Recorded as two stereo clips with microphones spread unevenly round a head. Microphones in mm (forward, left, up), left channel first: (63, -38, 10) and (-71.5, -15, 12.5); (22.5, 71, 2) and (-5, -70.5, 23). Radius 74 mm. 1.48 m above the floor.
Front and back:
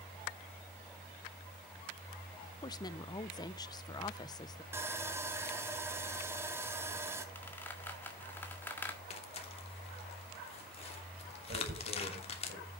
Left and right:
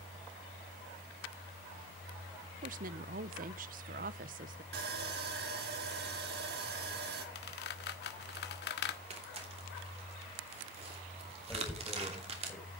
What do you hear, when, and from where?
2.6 s a woman speaking: 70° right, 0.8 m
4.7 s sawing: 120° right, 2.5 m
7.3 s a squeak: 65° left, 1.5 m
9.1 s tearing paper: 55° right, 3 m
11.5 s tearing paper: 170° left, 3 m